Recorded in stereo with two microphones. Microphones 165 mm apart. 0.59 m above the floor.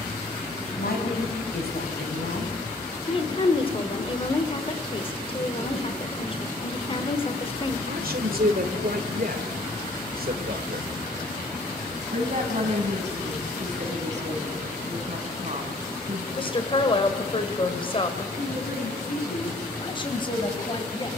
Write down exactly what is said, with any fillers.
He intended told them a Roman Catholic priest to a Roman Catholic country and the foundings of the spring. I shouldn't say that quite yet, said the doctor. Who that running needs to be, he said he was waiting. He was not calm. Mister Carlyle preferred to go himself, but he agreed to you. I shouldn't say that quite yet,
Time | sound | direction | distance
0.8 | a woman speaking | 70° left (ahead or behind) | 5 m
3.1 | a woman speaking | 35° left (ahead or behind) | 2 m
7.9 | a man speaking | 60° right (ahead or behind) | 1.9 m
12.1 | a woman speaking | 45° right (ahead or behind) | 4 m
16.3 | a woman speaking | 35° left (ahead or behind) | 2.5 m
18.4 | a woman speaking | 80° left | 6.5 m
19.8 | a man speaking | 30° left (ahead or behind) | 4 m